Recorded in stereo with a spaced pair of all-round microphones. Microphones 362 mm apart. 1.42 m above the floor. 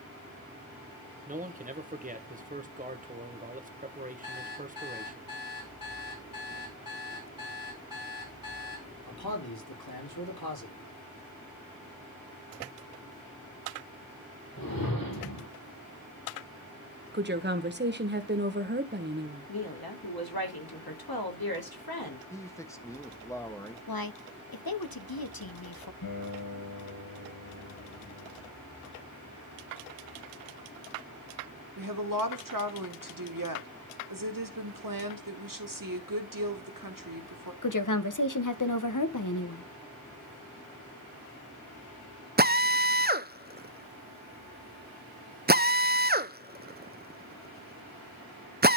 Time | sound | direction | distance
1.3 | a man speaking | 20° right (ahead or behind) | 1.3 m
4.2 | an alarm clock | 70° left (ahead or behind) | 4 m
9.1 | a man speaking | 85° left | 3.5 m
14.6 | a whoosh | 65° left (ahead or behind) | 3.5 m
17.1 | a woman speaking | 30° right (ahead or behind) | 1.3 m
19.5 | a woman speaking | 80° left | 2.5 m
22.3 | a man speaking | 10° left (ahead or behind) | 1.2 m
23.9 | a woman speaking | 75° left (ahead or behind) | 1.1 m
26.0 | a guitar | 65° left (ahead or behind) | 6 m
31.8 | a woman speaking | 65° right (ahead or behind) | 1.8 m
37.6 | a woman speaking | 55° left (ahead or behind) | 0.9 m
42.4 | a drill | 25° right (ahead or behind) | 0.5 m